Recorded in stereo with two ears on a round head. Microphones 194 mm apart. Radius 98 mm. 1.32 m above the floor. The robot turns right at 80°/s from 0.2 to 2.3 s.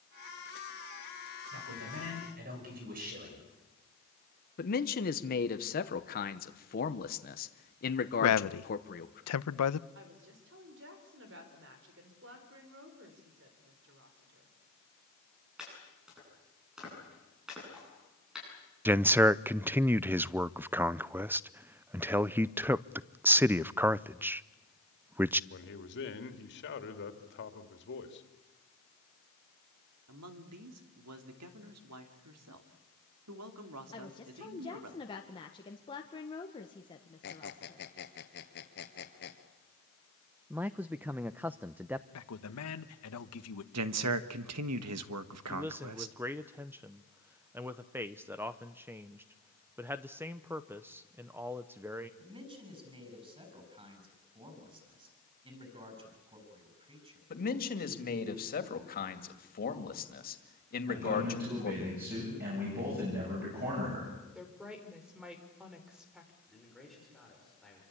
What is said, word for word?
I don't give you a shilling. But mention is made of several kinds of formlessness in regard Gravity, to corporeal. tempered by the... I was just telling Jackson about the match against Blackburn Rovers, he said to Mister Rossiter. Genseric continued his work of conquest until he took the city of Carthage, which... When he was in, he shouted at the top of his voice. Among these was the governor's wife herself, who welcomed Rostos I was just telling Jackson about the match against Blackburn Rovers, he said to Mister Rossiter. Mike was becoming accustomed to depth. Back with the man, and I'll give you a... Genseric continued his work of conquest. He listened with great attention, and with a face that often changed, but had the same purpose in all its very... Mention is made of several kinds of formlessness in regard to the corporeal creature. But mention is made of several kinds of formlessness in regard to the corporeal suit, and we both endeavored to corner her. Their brightness might unexpected. The gracious goddess, thy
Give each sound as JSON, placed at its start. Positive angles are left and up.
{"t": 1.5, "sound": "a man speaking", "azimuth_deg": -105, "distance_m": 7.0}
{"t": 4.6, "sound": "a man speaking", "side_deg": 40, "distance_m": 1.1}
{"t": 8.2, "sound": "a man speaking", "side_deg": 80, "distance_m": 0.7}
{"t": 9.9, "sound": "a woman speaking", "side_deg": -55, "distance_m": 4.5}
{"t": 15.6, "sound": "chopping", "side_deg": -5, "distance_m": 9.0}
{"t": 18.9, "sound": "a man speaking", "side_deg": -10, "distance_m": 0.5}
{"t": 25.5, "sound": "a man speaking", "side_deg": 55, "distance_m": 2.5}
{"t": 30.1, "sound": "a man speaking", "side_deg": -90, "distance_m": 3.0}
{"t": 33.9, "sound": "a woman speaking", "side_deg": 20, "distance_m": 1.3}
{"t": 37.2, "sound": "a squeak", "side_deg": 50, "distance_m": 1.9}
{"t": 40.5, "sound": "a man speaking", "side_deg": -10, "distance_m": 0.6}
{"t": 42.1, "sound": "a man speaking", "side_deg": 75, "distance_m": 1.5}
{"t": 43.7, "sound": "a man speaking", "side_deg": -80, "distance_m": 1.3}
{"t": 45.5, "sound": "a man speaking", "side_deg": -10, "distance_m": 0.8}
{"t": 52.2, "sound": "a man speaking", "side_deg": -25, "distance_m": 7.0}
{"t": 57.3, "sound": "a man speaking", "side_deg": 45, "distance_m": 2.5}
{"t": 60.9, "sound": "a man speaking", "side_deg": -45, "distance_m": 8.5}
{"t": 64.3, "sound": "a woman speaking", "side_deg": -5, "distance_m": 3.5}
{"t": 66.5, "sound": "a man speaking", "side_deg": 0, "distance_m": 5.5}